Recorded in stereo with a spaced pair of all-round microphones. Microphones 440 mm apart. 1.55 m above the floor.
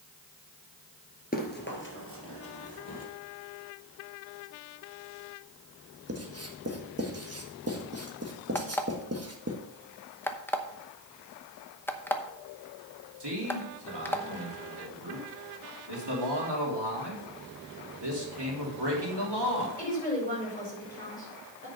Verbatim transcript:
See? Is the law not alive? This came of breaking the law. It is really wonderful, City Council.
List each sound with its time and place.
1.3 s running footsteps: 20° left (ahead or behind), 1.8 m; by 3.0 s 35° left (ahead or behind), 3 m
6.1 s writing: 35° right (ahead or behind), 1.3 m
8.6 s an alarm clock: 5° left (ahead or behind), 0.8 m
13.2 s a man speaking: 65° right (ahead or behind), 3.5 m
19.8 s a woman speaking: 20° left (ahead or behind), 5 m